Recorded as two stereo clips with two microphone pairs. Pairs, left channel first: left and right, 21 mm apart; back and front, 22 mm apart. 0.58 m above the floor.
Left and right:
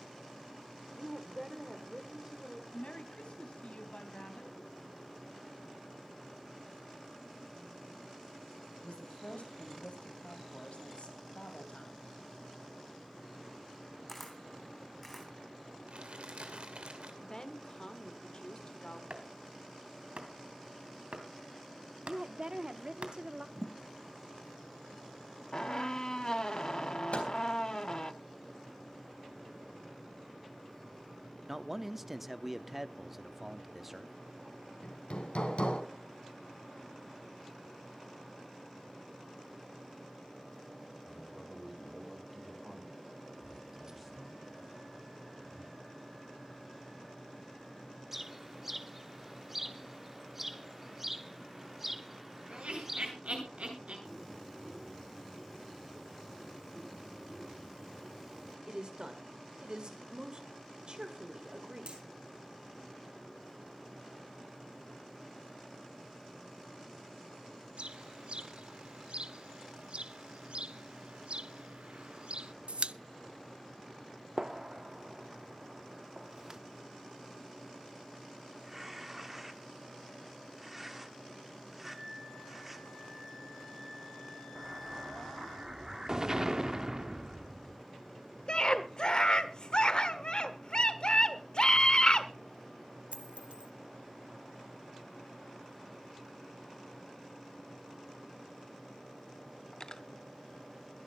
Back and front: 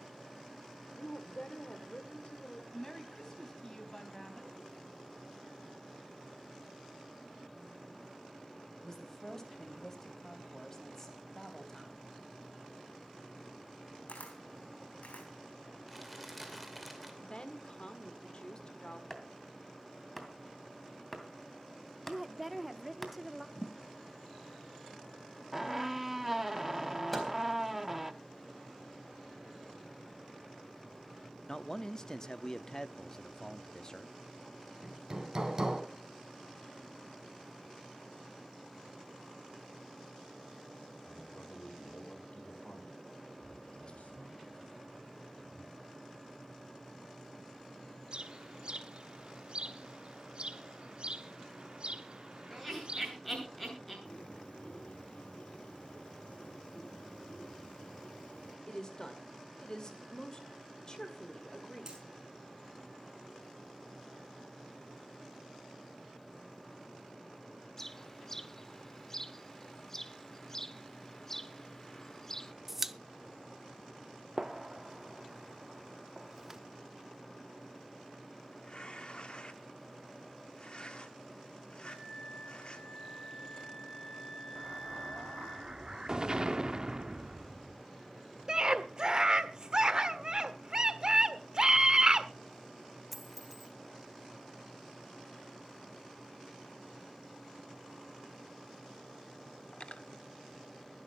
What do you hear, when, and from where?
0.9 s a woman speaking: 160° right, 1.8 m
2.7 s a woman speaking: 110° left, 3.5 m
8.8 s a woman speaking: 105° left, 3 m
14.1 s a camera shutter: 175° left, 3.5 m
15.9 s crumpling: 90° right, 2.5 m
17.2 s a woman speaking: 135° left, 1.7 m
19.1 s chopping: 100° right, 2.5 m
22.1 s a woman speaking: 85° right, 0.8 m
23.6 s a thud: 120° right, 1.2 m
25.5 s a squeak: 65° left, 0.7 m
27.1 s a microwave: 90° left, 4 m
31.5 s a man speaking: 150° right, 0.8 m
34.8 s hammering: 60° left, 2.5 m
41.0 s a man speaking: 175° right, 5 m
43.4 s footsteps: 175° right, 1.0 m; by 45.8 s 115° right, 3 m
48.1 s a bird: 15° right, 1.0 m
52.5 s laughter: 95° right, 9.5 m
54.0 s a bird: 170° right, 2.5 m
58.7 s a woman speaking: 125° right, 2.5 m
61.9 s hammering: 65° right, 6.5 m
67.8 s a bird: 110° right, 0.7 m
72.7 s a pop: 80° right, 0.6 m
74.4 s a gunshot: 55° right, 0.7 m
78.5 s tearing paper: 165° right, 1.6 m
81.8 s a flute: 165° left, 7.5 m
84.5 s an explosion: 40° right, 1.0 m
88.5 s a scream: 50° left, 1.4 m
93.1 s a dropped coin: 90° right, 1.2 m
99.7 s cutlery clinking: 145° left, 0.8 m